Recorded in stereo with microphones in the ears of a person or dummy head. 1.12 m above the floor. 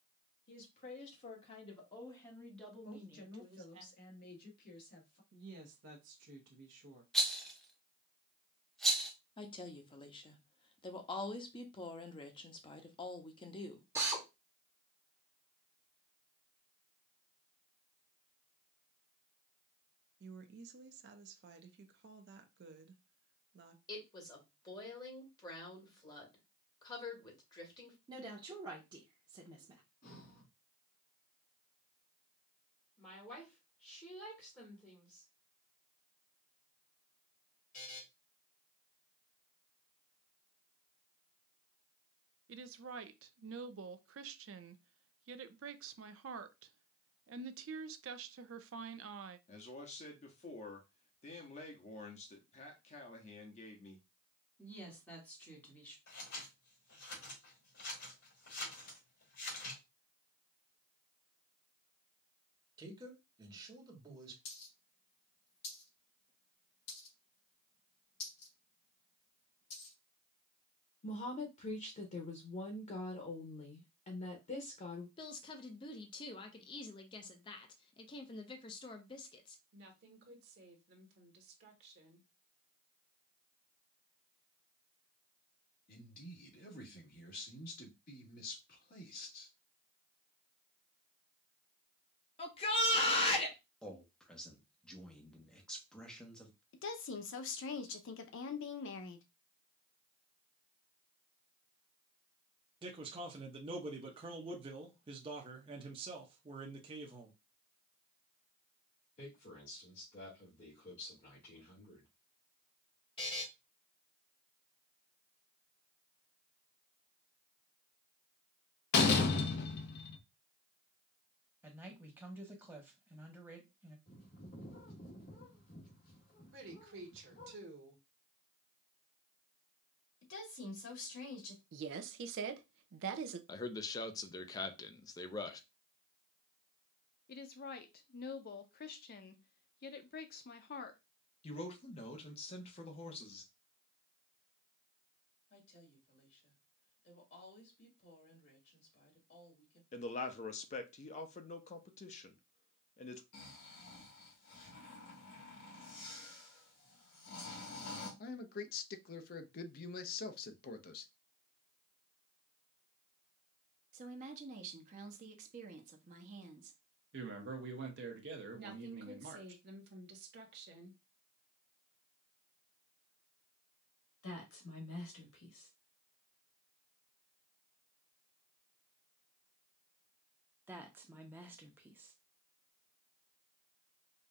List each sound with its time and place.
0.5 s a woman speaking: 50° left (ahead or behind), 2 m; by 3.8 s 35° right (ahead or behind), 1.2 m
2.8 s a woman speaking: 60° left (ahead or behind), 1.7 m
5.3 s a woman speaking: 75° right (ahead or behind), 1.0 m
7.1 s a rattle: 5° left (ahead or behind), 0.9 m
9.4 s a woman speaking: 25° left (ahead or behind), 0.7 m
13.9 s a drill: 20° right (ahead or behind), 0.9 m
20.2 s a woman speaking: 55° right (ahead or behind), 0.7 m
23.9 s a woman speaking: 25° left (ahead or behind), 2 m
28.1 s a woman speaking: 25° right (ahead or behind), 0.9 m
30.0 s breathing: 55° left (ahead or behind), 3 m
33.0 s a woman speaking: 20° left (ahead or behind), 1.7 m
37.7 s a buzzer: 45° left (ahead or behind), 2.5 m
42.5 s a woman speaking: 65° right (ahead or behind), 0.6 m
49.5 s a man speaking: 35° left (ahead or behind), 0.8 m
54.6 s a woman speaking: 15° left (ahead or behind), 1.9 m
56.1 s scissors: 65° left (ahead or behind), 3.5 m
62.8 s a man speaking: 20° right (ahead or behind), 1.3 m
64.5 s a dropped coin: 65° left (ahead or behind), 3 m
71.0 s a woman speaking: 40° left (ahead or behind), 0.7 m
75.2 s a woman speaking: 30° left (ahead or behind), 0.6 m
79.7 s a woman speaking: 50° right (ahead or behind), 1.5 m
85.9 s a man speaking: 50° left (ahead or behind), 2.5 m
92.4 s a shout: 30° left (ahead or behind), 0.6 m
93.8 s a man speaking: 5° left (ahead or behind), 1.0 m
96.7 s a woman speaking: 65° left (ahead or behind), 0.7 m
102.8 s a man speaking: 25° right (ahead or behind), 0.7 m
109.2 s a man speaking: 40° left (ahead or behind), 2.5 m
113.2 s a buzzer: 30° left (ahead or behind), 1.9 m
118.9 s a door slam: 60° left (ahead or behind), 0.7 m
121.6 s a man speaking: 15° right (ahead or behind), 1.2 m
124.1 s a bird: 50° left (ahead or behind), 1.9 m
126.5 s a woman speaking: 65° right (ahead or behind), 1.5 m
130.2 s a woman speaking: 75° left (ahead or behind), 2 m
131.7 s a woman speaking: 65° right (ahead or behind), 0.6 m
133.5 s a man speaking: 25° left (ahead or behind), 0.5 m
137.3 s a woman speaking: 50° left (ahead or behind), 0.6 m
141.4 s a man speaking: 35° left (ahead or behind), 1.1 m
145.5 s a woman speaking: 45° left (ahead or behind), 2.5 m
149.9 s a man speaking: 35° left (ahead or behind), 0.5 m
153.3 s snoring: 60° left (ahead or behind), 2.5 m
158.2 s a man speaking: 55° left (ahead or behind), 0.7 m
163.9 s a woman speaking: 35° right (ahead or behind), 1.0 m
167.1 s a man speaking: 60° right (ahead or behind), 1.0 m
168.5 s a woman speaking: 50° right (ahead or behind), 1.4 m
174.2 s a woman speaking: 80° left, 1.8 m
180.7 s a woman speaking: 15° right (ahead or behind), 0.7 m